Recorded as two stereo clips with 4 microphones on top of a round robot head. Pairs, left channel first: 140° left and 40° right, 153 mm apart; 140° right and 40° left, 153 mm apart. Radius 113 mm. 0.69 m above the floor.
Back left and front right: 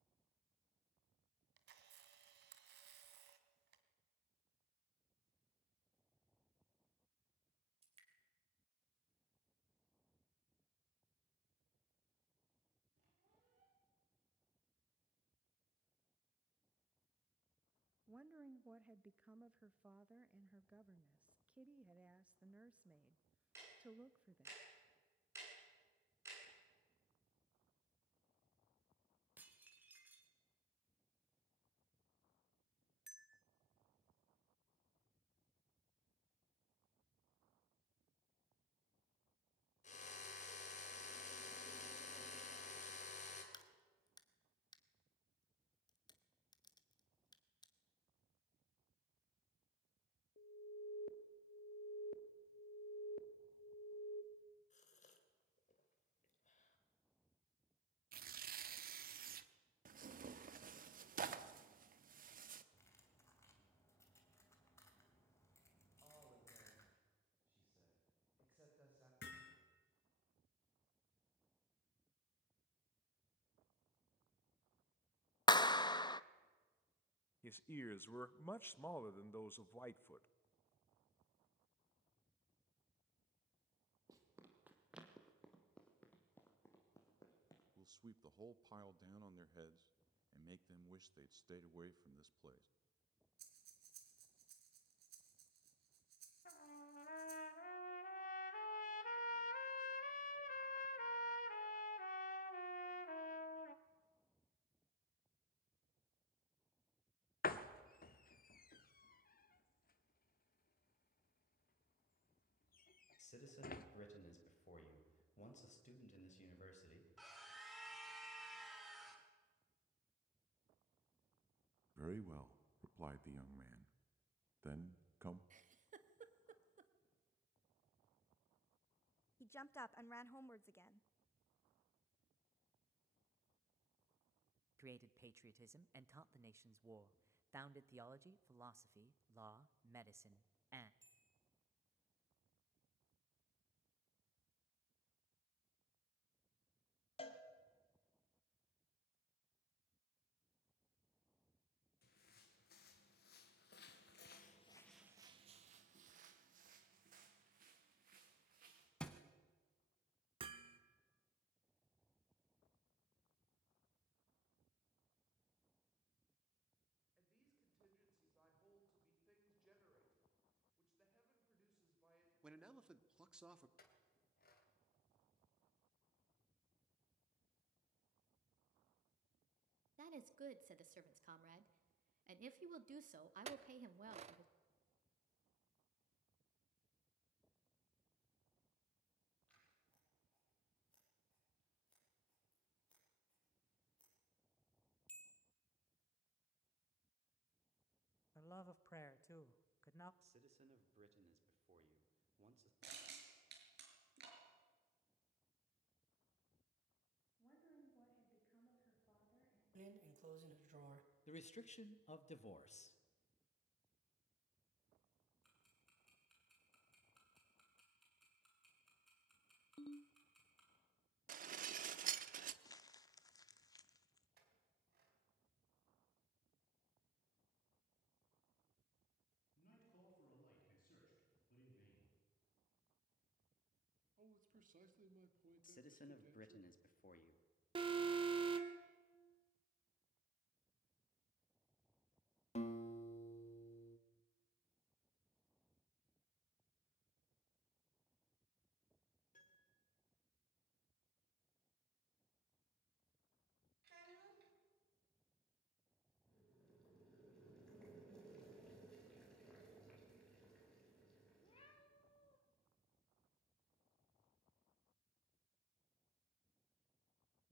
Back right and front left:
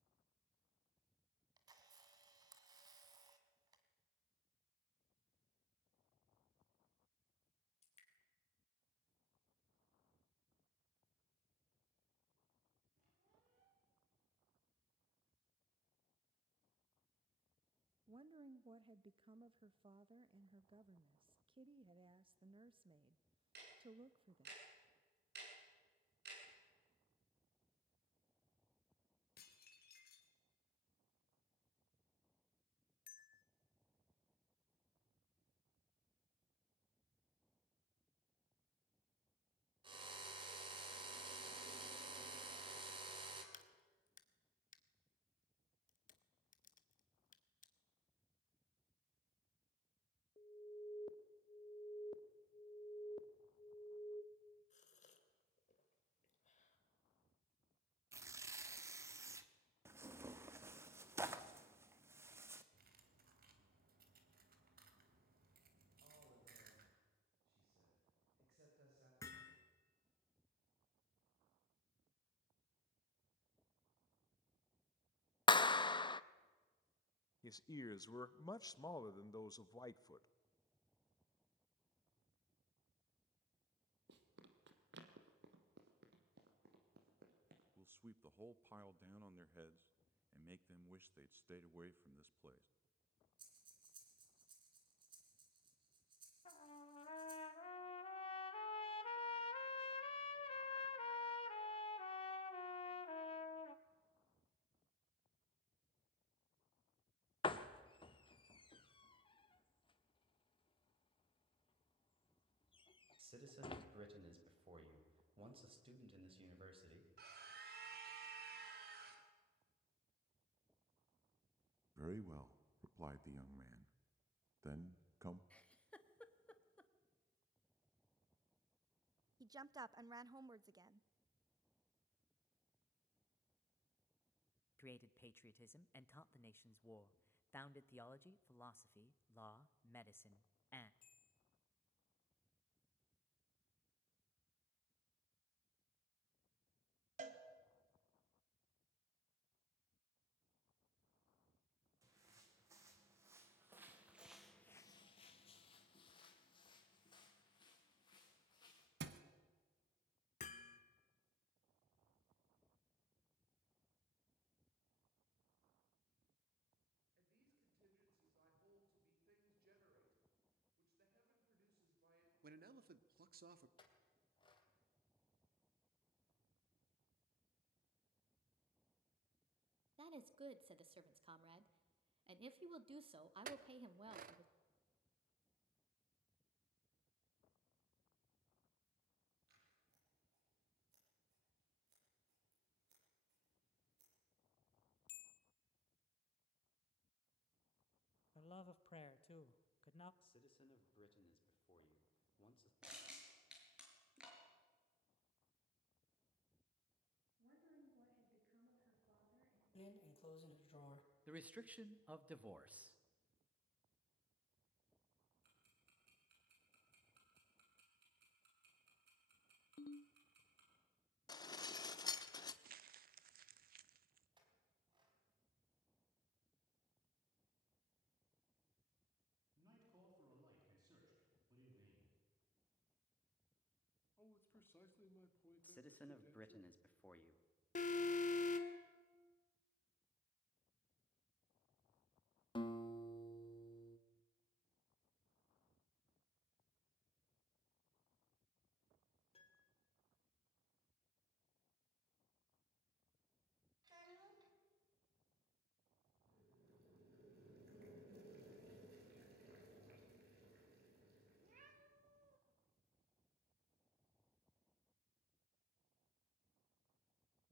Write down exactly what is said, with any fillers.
Wondering what had become of her father and her governess, Kitty had asked the nursemaid to look for them. His ears were much smaller than those of Whitefoot. We'll sweep the whole pile down on their heads and make them wish they'd stayed away from this place. Citizen of Britain is before you, once a student in this university. Very well, replied the young man. Then come. He jumped up and ran homewards again. Created patriotism and taught the nation's war. Founded theology, philosophy, law, medicine, and... When an elephant plucks off a... That is good, said the servant's comrade, and if you will do so, I will pay him well for the... The love of prayer, too, could not... Citizen of Britain is before you. Once a... Wondering what had become of her father and... and closing a drawer. The restriction of divorce. Oh, it's precisely my point. Citizen of Britain is before you.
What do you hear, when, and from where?
1.6 s a camera shutter: 25° right, 1.9 m
7.8 s dripping: 90° right, 3.5 m
12.9 s a squeak: straight ahead, 9.5 m
18.1 s a woman speaking: 35° left, 0.8 m
23.6 s ticking: 30° left, 9.5 m
29.4 s dishes clattering: 120° right, 2.5 m
33.1 s a bell: 130° right, 1.0 m
39.8 s a drill: 100° left, 3.5 m
43.5 s a crack: 160° right, 1.5 m
50.4 s an alarm: 160° left, 0.9 m
54.7 s a gasp: straight behind, 2.5 m
58.1 s tearing paper: 30° right, 1.3 m
59.9 s tearing paper: 30° right, 1.4 m
62.7 s cutlery clinking: 65° left, 3 m
66.0 s a man speaking: 40° left, 5 m
69.2 s hammering: 150° left, 3.5 m
75.5 s a clap: 175° right, 0.8 m
77.4 s a man speaking: 165° right, 0.9 m
84.1 s running footsteps: 30° left, 1.8 m; by 87.7 s 70° left, 3 m
87.8 s a man speaking: 20° right, 0.6 m
93.4 s breathing: 20° right, 3 m
96.5 s a trumpet: 170° left, 0.7 m
107.4 s a door slam: 165° left, 1.1 m
113.2 s a man speaking: 95° left, 3.5 m
117.2 s a scream: 50° left, 2.0 m
122.0 s a man speaking: 5° left, 0.9 m
125.5 s a giggle: 60° right, 1.2 m
129.4 s a woman speaking: 80° left, 0.6 m
134.8 s a man speaking: 85° right, 0.8 m
141.0 s a bell: 110° right, 4 m
147.2 s a cowbell: 85° left, 1.7 m
152.0 s footsteps: 110° left, 2.5 m; by 158.9 s 75° right, 4 m
159.0 s a thud: 55° left, 1.3 m
160.4 s hammering: 100° right, 1.4 m
167.2 s a woman speaking: 45° left, 4 m
172.4 s a man speaking: 45° left, 1.3 m
173.8 s a clink: 160° left, 3 m
180.0 s a woman speaking: 10° right, 1.2 m
183.4 s a clink: 10° left, 0.7 m
189.5 s scissors: 55° left, 10 m
195.1 s a bell: 140° right, 1.0 m
198.3 s a man speaking: 160° right, 1.0 m
200.2 s a man speaking: 85° right, 2 m
202.8 s crushing: 45° right, 5.5 m
207.4 s a woman speaking: 60° left, 5.5 m
209.8 s a drawer: 85° right, 1.5 m
211.3 s a man speaking: 120° left, 1.4 m
215.4 s ticking: 50° left, 7.5 m
219.8 s a ringtone: 165° right, 0.6 m
221.3 s dishes clattering: 75° right, 1.0 m
222.6 s crumpling: 70° left, 0.6 m
224.4 s a clink: 20° right, 4 m
229.6 s a man speaking: 105° left, 6 m
234.2 s a man speaking: 65° right, 2.5 m
235.6 s a man speaking: 145° left, 1.8 m
237.8 s an alarm: 100° right, 1.7 m
242.6 s a guitar: 170° left, 1.6 m
249.3 s a piano: 170° left, 3 m
253.8 s a child speaking: 25° right, 4 m
256.3 s boiling: 55° left, 7 m
261.4 s a cat meowing: 80° left, 1.5 m